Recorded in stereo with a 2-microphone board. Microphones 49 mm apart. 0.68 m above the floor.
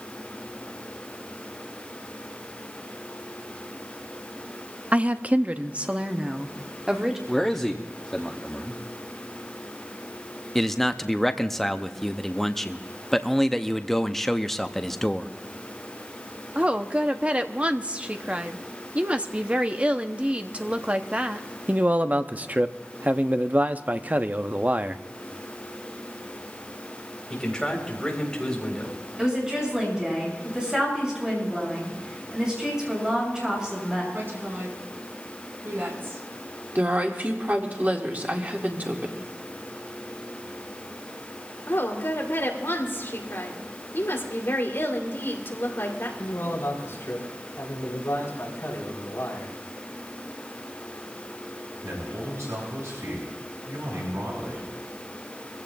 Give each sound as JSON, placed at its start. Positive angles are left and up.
{"t": 4.9, "sound": "a woman speaking", "side_deg": -30, "distance_m": 0.6}
{"t": 7.3, "sound": "a man speaking", "side_deg": 5, "distance_m": 0.9}
{"t": 10.6, "sound": "a man speaking", "side_deg": 5, "distance_m": 0.6}
{"t": 16.6, "sound": "a woman speaking", "side_deg": -25, "distance_m": 0.8}
{"t": 21.7, "sound": "a man speaking", "side_deg": -35, "distance_m": 0.6}
{"t": 27.3, "sound": "a man speaking", "side_deg": 15, "distance_m": 4.0}
{"t": 29.2, "sound": "a woman speaking", "side_deg": -15, "distance_m": 7.0}
{"t": 34.1, "sound": "a woman speaking", "side_deg": -50, "distance_m": 5.5}
{"t": 36.8, "sound": "a woman speaking", "side_deg": -35, "distance_m": 1.9}
{"t": 41.7, "sound": "a woman speaking", "side_deg": 55, "distance_m": 3.0}
{"t": 46.2, "sound": "a man speaking", "side_deg": 60, "distance_m": 4.5}
{"t": 51.8, "sound": "a man speaking", "side_deg": -80, "distance_m": 8.5}